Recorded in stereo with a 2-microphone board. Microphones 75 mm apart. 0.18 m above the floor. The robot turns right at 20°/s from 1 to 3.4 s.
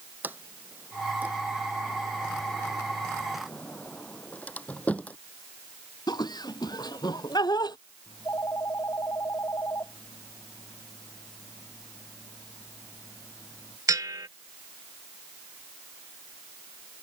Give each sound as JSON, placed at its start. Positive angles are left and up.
{"t": 0.2, "sound": "a sliding door", "side_deg": -25}
{"t": 6.1, "sound": "laughter", "side_deg": 75}
{"t": 8.1, "sound": "a phone ringing", "side_deg": 45}
{"t": 13.9, "sound": "a bell", "side_deg": -55}